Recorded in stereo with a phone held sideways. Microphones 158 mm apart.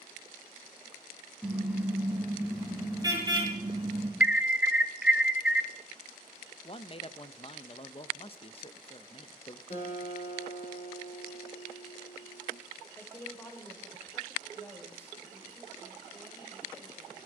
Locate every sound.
1.4 s a car horn: 5° right (ahead or behind), 4 m; by 4.1 s 40° right (ahead or behind), 3.5 m
4.2 s an alarm: 10° right (ahead or behind), 1.0 m
6.6 s a man speaking: 40° left (ahead or behind), 0.7 m
9.7 s a guitar: 45° left (ahead or behind), 9.5 m
13.0 s a woman speaking: 15° left (ahead or behind), 3 m